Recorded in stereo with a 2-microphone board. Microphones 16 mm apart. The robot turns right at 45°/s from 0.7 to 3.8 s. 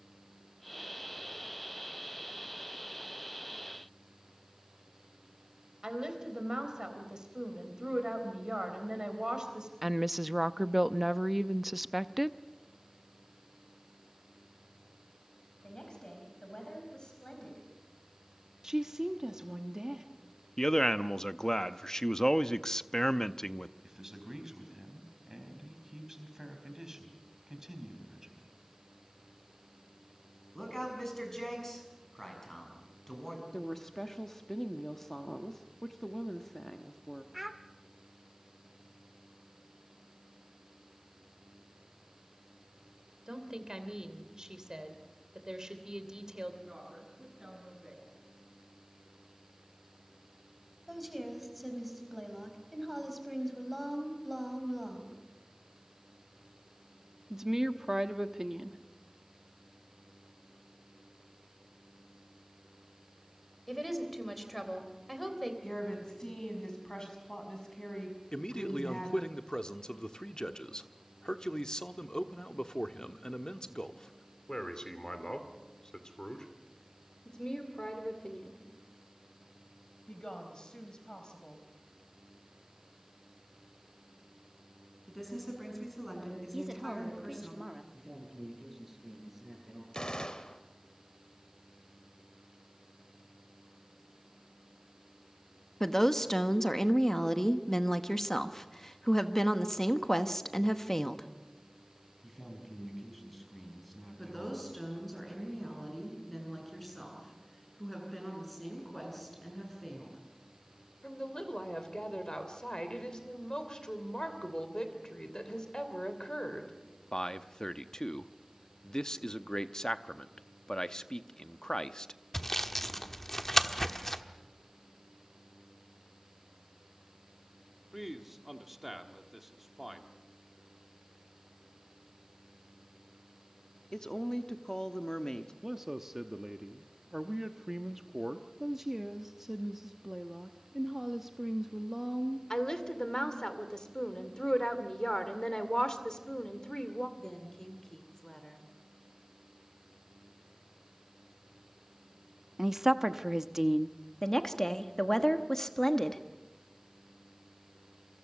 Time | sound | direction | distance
5.8 | a woman speaking | 65° right (ahead or behind) | 4 m
9.8 | a woman speaking | 15° right (ahead or behind) | 0.6 m
15.6 | a woman speaking | 80° left | 5 m
18.6 | a woman speaking | 45° right (ahead or behind) | 1.2 m
20.6 | a man speaking | 40° left (ahead or behind) | 0.6 m
23.8 | a man speaking | 30° right (ahead or behind) | 4 m
30.6 | a man speaking | 35° left (ahead or behind) | 7 m
33.5 | a woman speaking | 20° left (ahead or behind) | 1.1 m
37.3 | a child speaking | 5° right (ahead or behind) | 1.6 m
43.3 | a woman speaking | 60° right (ahead or behind) | 3 m
46.6 | a woman speaking | 55° right (ahead or behind) | 7 m
50.9 | a woman speaking | centre (ahead or behind) | 4 m
57.3 | a woman speaking | 40° right (ahead or behind) | 1.1 m
63.7 | a woman speaking | centre (ahead or behind) | 3.5 m
65.6 | a woman speaking | 55° left (ahead or behind) | 6 m
68.3 | a man speaking | 70° left (ahead or behind) | 1.2 m
74.5 | a man speaking | 55° left (ahead or behind) | 2.5 m
77.2 | a woman speaking | 65° left (ahead or behind) | 2 m
80.1 | a woman speaking | 70° left (ahead or behind) | 3 m
85.1 | a woman speaking | 5° left (ahead or behind) | 7 m
86.5 | a woman speaking | 25° right (ahead or behind) | 1.1 m
87.9 | a man speaking | 25° right (ahead or behind) | 9.5 m
89.9 | a gunshot | 85° left | 1.4 m
95.8 | a woman speaking | 30° left (ahead or behind) | 1.1 m
102.2 | a man speaking | centre (ahead or behind) | 5.5 m
104.2 | a woman speaking | 5° left (ahead or behind) | 8 m
111.0 | a woman speaking | 65° left (ahead or behind) | 3 m
117.1 | a man speaking | 55° left (ahead or behind) | 0.8 m
122.3 | sawing | 20° left (ahead or behind) | 1.2 m
127.9 | a man speaking | 10° right (ahead or behind) | 1.8 m
133.9 | a woman speaking | 50° left (ahead or behind) | 1.0 m
135.6 | a man speaking | 35° right (ahead or behind) | 0.9 m
138.6 | a woman speaking | 30° right (ahead or behind) | 0.9 m
142.5 | a woman speaking | 60° left (ahead or behind) | 2 m
147.2 | a woman speaking | 35° left (ahead or behind) | 2.5 m
152.6 | a woman speaking | 35° right (ahead or behind) | 0.9 m
154.2 | a woman speaking | 35° left (ahead or behind) | 1.2 m